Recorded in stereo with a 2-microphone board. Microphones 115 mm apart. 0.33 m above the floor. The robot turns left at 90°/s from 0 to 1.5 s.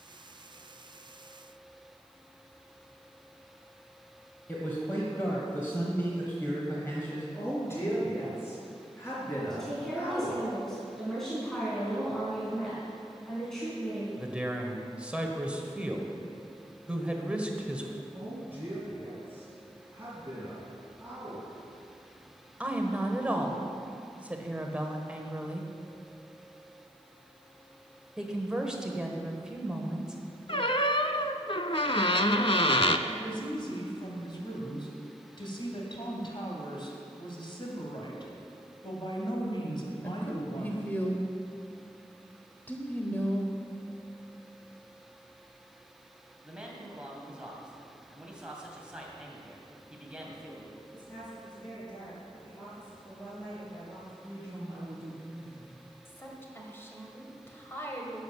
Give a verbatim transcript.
It was quite dark, the sun being obscured by patches. Oh dear, yes. Have dinner. Take care of ourselves. The merchant hired a little army of men, and the troop made the daring Cypress Field, who had risked his. Oh dear, yes. Have dinner. Ow. I am not at all, said Arabella angrily. They conversed together a few moments. It was easy from his ruse to see that Tom Towers was a Sybarite, though by no means a minor one. He feel, didn't he know? The man came along with his ox, and when he saw such a sight hanging there, he began to feel it. This house is very dark. The ox is well lighted by all. Such a shabby, tired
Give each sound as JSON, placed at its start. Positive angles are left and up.
{"t": 4.5, "sound": "a man speaking", "side_deg": 20, "distance_m": 1.5}
{"t": 7.3, "sound": "a man speaking", "side_deg": 20, "distance_m": 4.0}
{"t": 9.5, "sound": "a woman speaking", "side_deg": 5, "distance_m": 4.0}
{"t": 14.2, "sound": "a man speaking", "side_deg": -10, "distance_m": 1.3}
{"t": 18.1, "sound": "a man speaking", "side_deg": -15, "distance_m": 3.0}
{"t": 22.6, "sound": "a woman speaking", "side_deg": -10, "distance_m": 1.2}
{"t": 28.2, "sound": "a woman speaking", "side_deg": -5, "distance_m": 1.2}
{"t": 30.5, "sound": "a squeak", "side_deg": 50, "distance_m": 0.5}
{"t": 33.1, "sound": "a woman speaking", "side_deg": 45, "distance_m": 2.5}
{"t": 40.0, "sound": "a woman speaking", "side_deg": 15, "distance_m": 0.9}
{"t": 46.4, "sound": "a man speaking", "side_deg": -10, "distance_m": 2.5}
{"t": 50.9, "sound": "a woman speaking", "side_deg": 35, "distance_m": 5.0}
{"t": 54.2, "sound": "a woman speaking", "side_deg": -25, "distance_m": 3.5}
{"t": 56.0, "sound": "a woman speaking", "side_deg": 20, "distance_m": 1.8}